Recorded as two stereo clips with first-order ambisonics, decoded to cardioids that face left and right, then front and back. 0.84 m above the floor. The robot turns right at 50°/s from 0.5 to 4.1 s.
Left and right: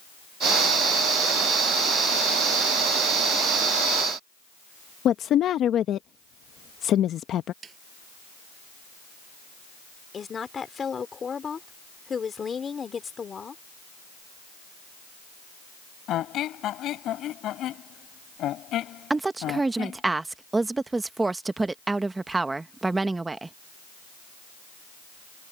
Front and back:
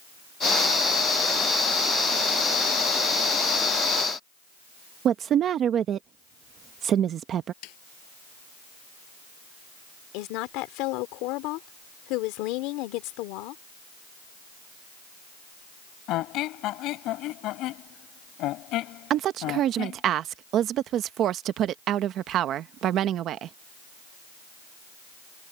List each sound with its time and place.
5.0 s a woman speaking: 135° left
7.6 s a snare drum: 25° right
10.1 s a woman speaking: 20° left
16.1 s a squeak: 40° left
19.1 s a woman speaking: 165° right